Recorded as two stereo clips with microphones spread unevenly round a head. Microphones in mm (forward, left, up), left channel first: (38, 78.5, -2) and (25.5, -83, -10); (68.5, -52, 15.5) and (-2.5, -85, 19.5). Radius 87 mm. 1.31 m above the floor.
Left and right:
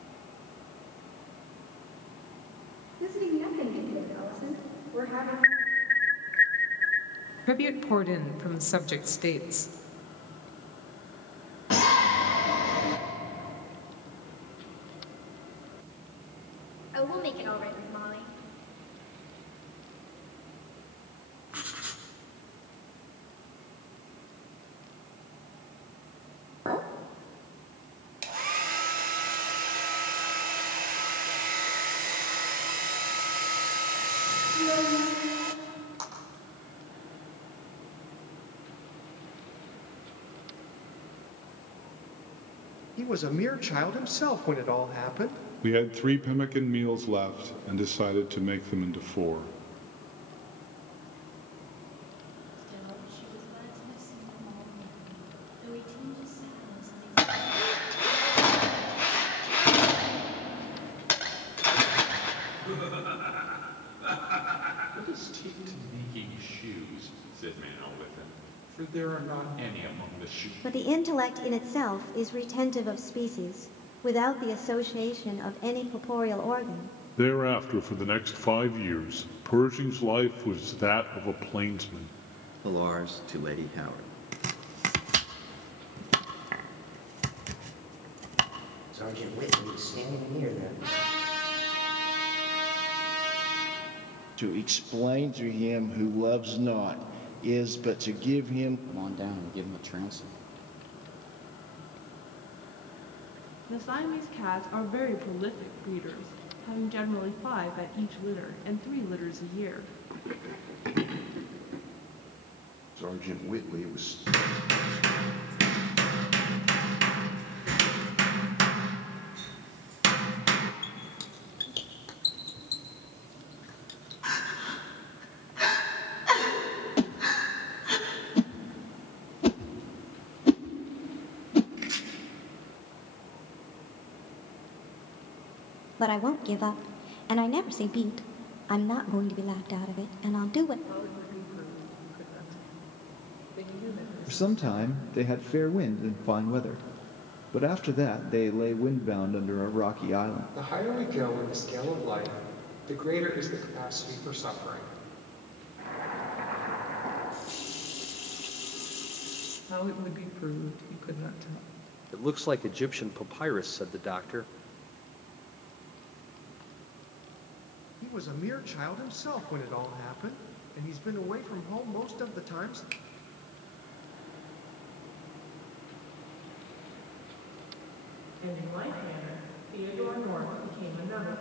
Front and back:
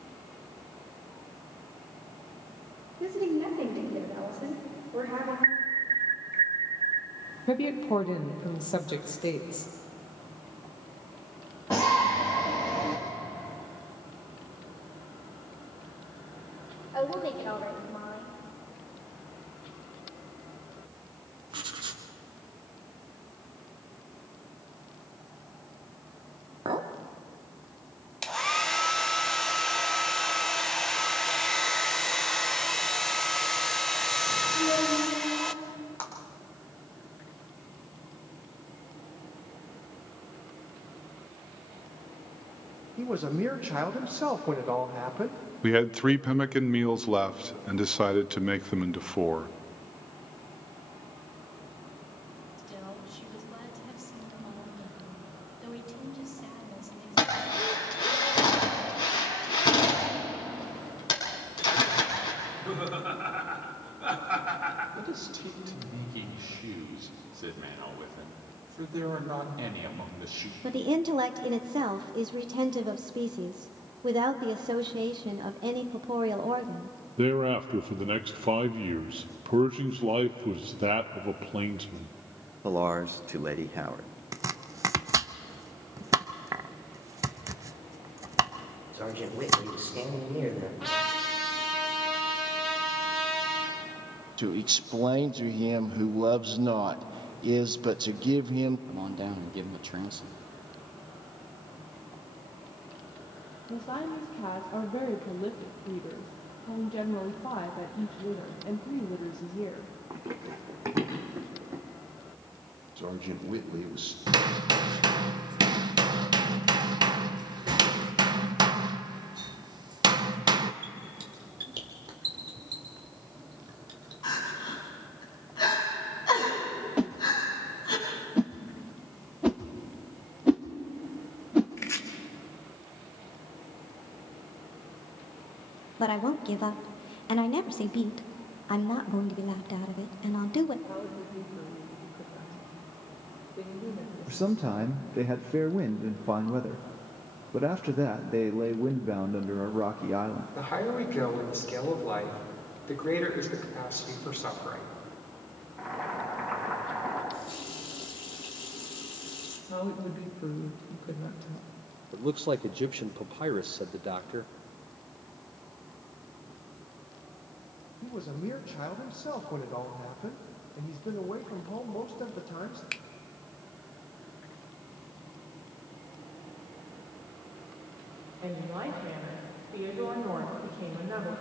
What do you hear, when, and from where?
3.0 s a woman speaking: 115° right, 3 m
5.4 s an alarm: 165° left, 0.6 m
7.5 s a woman speaking: 80° left, 1.2 m
11.7 s a shout: 100° left, 1.8 m
16.9 s a woman speaking: 85° left, 3.5 m
21.5 s writing: 175° right, 1.1 m
26.6 s a clink: 155° right, 1.5 m
28.2 s a hair dryer: 60° right, 1.0 m
34.5 s a child speaking: 10° right, 6 m
36.0 s a clap: 40° right, 4.5 m
43.0 s a man speaking: 130° left, 1.2 m
45.6 s a man speaking: 75° right, 0.7 m
52.6 s a woman speaking: 70° right, 8 m
57.2 s a drill: 10° left, 6 m
62.4 s laughter: 85° right, 5 m
65.0 s a man speaking: 125° right, 3.5 m
70.6 s a woman speaking: 160° left, 0.9 m
77.2 s a man speaking: 160° left, 0.6 m
82.6 s a man speaking: 95° right, 1.1 m
84.3 s chopping: 125° right, 0.5 m
88.9 s a man speaking: 90° right, 5 m
90.8 s a trumpet: 65° right, 10 m
94.4 s a man speaking: 140° right, 0.7 m
98.9 s a man speaking: 160° right, 0.9 m
103.7 s a woman speaking: 90° left, 0.9 m
110.1 s running footsteps: 115° right, 4 m; by 111.8 s 105° right, 2.5 m
113.0 s a man speaking: 170° right, 2.0 m
114.3 s hammering: 125° right, 0.7 m
120.8 s a squeak: 155° left, 1.5 m
124.2 s crying: straight ahead, 7 m
127.0 s a whoosh: 130° left, 0.7 m
131.8 s chopping: 30° right, 1.8 m
136.0 s a woman speaking: 25° left, 1.0 m
140.9 s a woman speaking: 85° left, 4 m
144.3 s a man speaking: 140° left, 0.5 m
150.6 s a man speaking: 35° right, 5.5 m
155.8 s boiling: 70° right, 10 m
157.3 s a running tap: 35° left, 2.5 m
159.7 s a woman speaking: 55° left, 1.9 m
162.1 s a man speaking: 175° left, 0.5 m
168.0 s a man speaking: 75° left, 1.1 m
172.9 s a finger snap: 55° right, 0.9 m
178.4 s a woman speaking: 110° right, 3.5 m